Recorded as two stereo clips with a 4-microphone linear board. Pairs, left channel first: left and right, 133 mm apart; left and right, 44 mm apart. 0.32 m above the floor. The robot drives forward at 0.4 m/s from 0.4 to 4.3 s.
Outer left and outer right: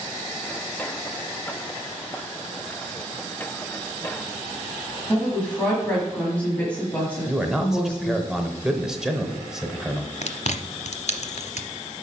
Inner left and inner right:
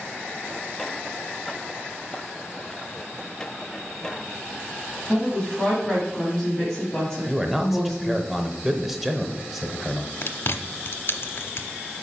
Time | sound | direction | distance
5.1 | a woman speaking | 10° left (ahead or behind) | 1.8 m
7.3 | a man speaking | 5° right (ahead or behind) | 0.8 m
10.2 | chewing | 55° left (ahead or behind) | 0.6 m